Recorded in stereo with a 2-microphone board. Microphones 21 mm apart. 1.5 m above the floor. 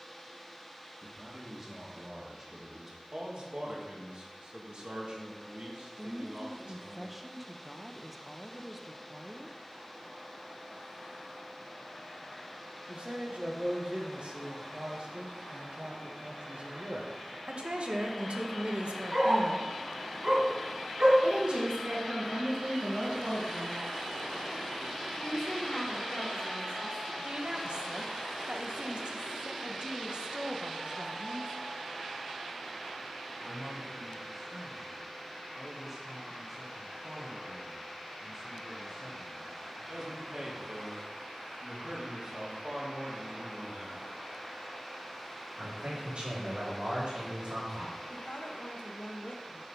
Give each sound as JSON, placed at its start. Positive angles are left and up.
{"t": 1.0, "sound": "a man speaking", "side_deg": -35, "distance_m": 1.3}
{"t": 3.1, "sound": "a man speaking", "side_deg": -55, "distance_m": 1.4}
{"t": 6.0, "sound": "a woman speaking", "side_deg": -10, "distance_m": 0.6}
{"t": 12.9, "sound": "a man speaking", "side_deg": -55, "distance_m": 1.4}
{"t": 17.5, "sound": "a woman speaking", "side_deg": -70, "distance_m": 1.0}
{"t": 19.1, "sound": "a dog barking", "side_deg": -45, "distance_m": 2.5}
{"t": 21.2, "sound": "a woman speaking", "side_deg": -55, "distance_m": 1.9}
{"t": 25.2, "sound": "a woman speaking", "side_deg": 50, "distance_m": 4.0}
{"t": 27.2, "sound": "a woman speaking", "side_deg": -50, "distance_m": 0.9}
{"t": 33.4, "sound": "a man speaking", "side_deg": -5, "distance_m": 1.3}
{"t": 39.8, "sound": "a man speaking", "side_deg": -30, "distance_m": 2.0}
{"t": 45.6, "sound": "a man speaking", "side_deg": -85, "distance_m": 3.0}
{"t": 48.1, "sound": "a woman speaking", "side_deg": 70, "distance_m": 1.0}